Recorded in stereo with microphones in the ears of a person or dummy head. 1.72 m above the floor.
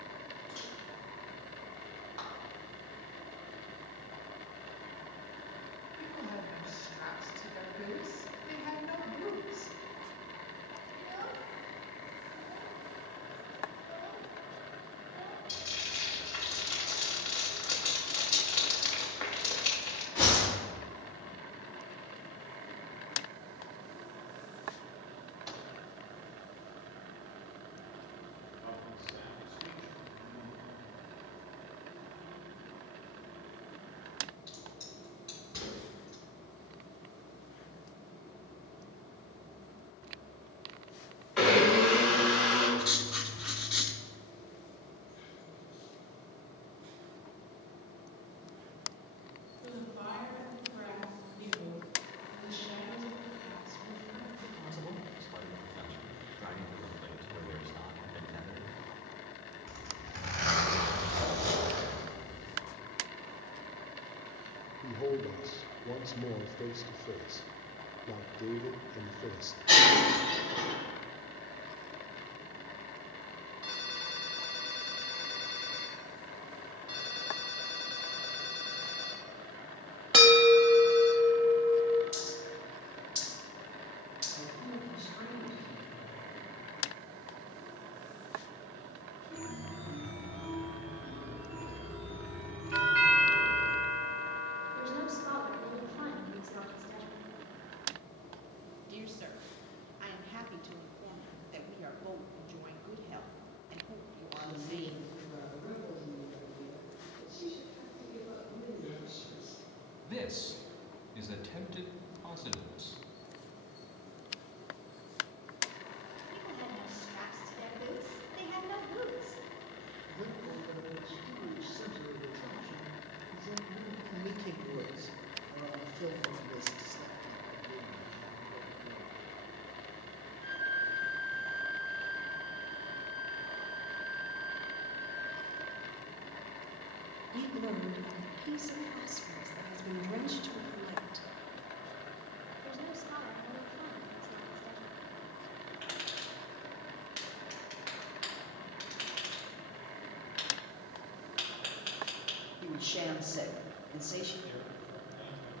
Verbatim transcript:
People had no straps to their boots. They had no boots. Behold us once more face to face, like David and the Philistines. Scholar will decline who is not his debtor. Dear sir, I am happy to inform you that we are both enjoying good health and hope you are the same. This is attempted positiveness. People had no straps to their boots. They had no boots. Therefore, that mysterious center of attraction is unknown. Leaking woods are on the film on this step like the bloom of a half-plucked rose. You glowed like a piece of phosphorus that has been drenched with light. There's no scholar will incline who is not his debtor. He would sham sick and say she...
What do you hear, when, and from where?
0.5 s a microwave: 5° left (ahead or behind), 2 m
2.2 s a clap: 45° right (ahead or behind), 2.0 m
6.0 s a woman speaking: 50° left (ahead or behind), 1.7 m
10.9 s a child speaking: 30° right (ahead or behind), 0.9 m
15.5 s frying: 10° left (ahead or behind), 1.3 m
20.1 s a whoosh: 10° left (ahead or behind), 1.5 m
25.5 s a microwave: 25° right (ahead or behind), 2.5 m
28.6 s a man speaking: 60° right (ahead or behind), 1.1 m
34.5 s a crack: 20° right (ahead or behind), 3 m
41.4 s a blender: centre (ahead or behind), 3 m
42.8 s writing: 5° right (ahead or behind), 0.8 m
49.6 s a woman speaking: 75° right (ahead or behind), 3 m
54.4 s a man speaking: 15° right (ahead or behind), 1.3 m
59.7 s a zipper: 50° right (ahead or behind), 2.5 m
64.8 s a man speaking: 20° left (ahead or behind), 0.6 m
69.7 s breaking glass: 30° right (ahead or behind), 2.5 m
73.6 s a ringtone: 20° right (ahead or behind), 0.6 m
80.1 s a bell: 30° right (ahead or behind), 1.2 m
82.1 s a dropped coin: 45° right (ahead or behind), 2 m
84.3 s a man speaking: 30° left (ahead or behind), 3 m
89.3 s a chime: 20° right (ahead or behind), 3 m
92.7 s a doorbell: 85° right, 2.5 m
94.8 s a woman speaking: 35° right (ahead or behind), 2 m
98.9 s a woman speaking: 45° right (ahead or behind), 0.6 m
104.3 s a woman speaking: 30° left (ahead or behind), 2 m
110.0 s a man speaking: 15° right (ahead or behind), 1.8 m
116.3 s a woman speaking: 65° right (ahead or behind), 1.1 m
120.1 s a man speaking: 70° right (ahead or behind), 1.0 m
124.0 s a man speaking: 70° right (ahead or behind), 0.8 m
130.4 s a flute: 55° right (ahead or behind), 3 m
137.3 s a woman speaking: 60° right (ahead or behind), 0.9 m
142.6 s a woman speaking: 45° right (ahead or behind), 0.8 m
145.8 s tapping: 40° right (ahead or behind), 1.2 m
152.6 s a man speaking: 20° right (ahead or behind), 0.9 m
154.4 s a man speaking: 40° right (ahead or behind), 3.5 m